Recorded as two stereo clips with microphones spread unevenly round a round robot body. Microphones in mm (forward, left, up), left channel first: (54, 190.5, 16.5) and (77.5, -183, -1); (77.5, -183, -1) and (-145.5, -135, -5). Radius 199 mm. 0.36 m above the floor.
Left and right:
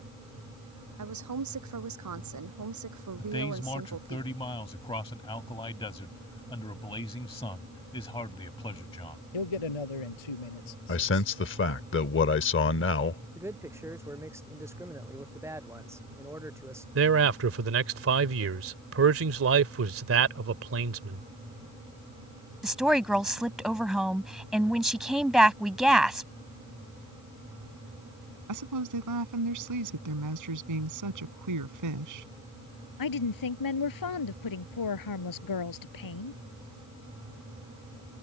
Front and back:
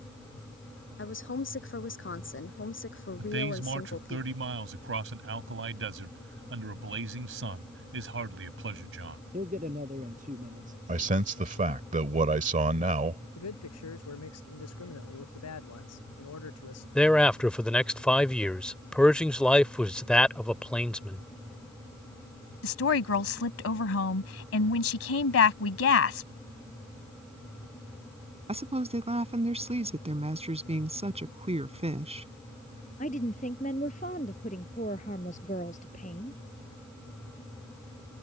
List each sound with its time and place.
1.0 s a woman speaking: 45° right
3.2 s a man speaking: 170° left
9.3 s a man speaking: 95° left
10.9 s a man speaking: 135° left
13.3 s a man speaking: 5° right
16.9 s a man speaking: 95° right
22.6 s a woman speaking: straight ahead
28.5 s a woman speaking: 130° right
33.0 s a woman speaking: 60° left